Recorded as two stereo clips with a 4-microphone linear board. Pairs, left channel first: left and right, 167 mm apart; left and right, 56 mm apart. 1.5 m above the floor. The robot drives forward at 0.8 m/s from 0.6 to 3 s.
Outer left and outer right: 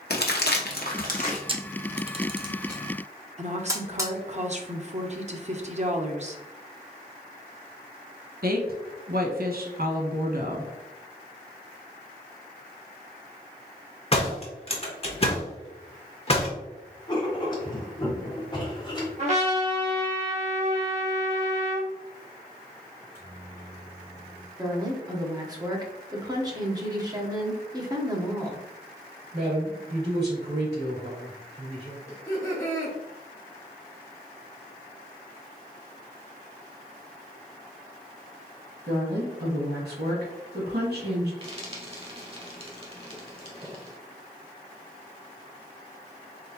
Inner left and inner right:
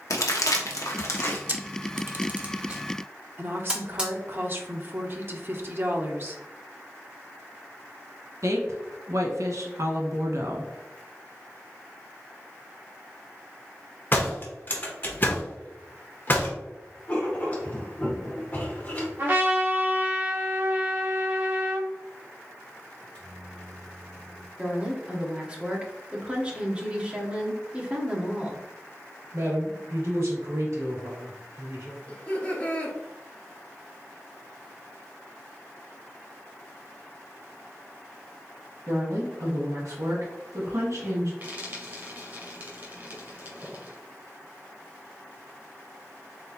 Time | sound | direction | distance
0.1 | crumpling | 75° left (ahead or behind) | 0.9 m
1.5 | a camera shutter | 30° right (ahead or behind) | 0.6 m
3.4 | a woman speaking | 45° right (ahead or behind) | 0.7 m
8.4 | a woman speaking | 65° right (ahead or behind) | 0.9 m
14.1 | a door slam | 35° left (ahead or behind) | 1.0 m
17.1 | writing | 25° left (ahead or behind) | 1.6 m
19.2 | a trumpet | 45° right (ahead or behind) | 1.5 m
22.9 | a microwave | 15° left (ahead or behind) | 2 m
24.6 | a woman speaking | 25° right (ahead or behind) | 1.0 m
29.3 | a man speaking | 75° right (ahead or behind) | 2.0 m
32.1 | laughter | 20° left (ahead or behind) | 2 m
38.9 | a woman speaking | 80° right | 1.7 m
41.4 | frying | 35° right (ahead or behind) | 1.4 m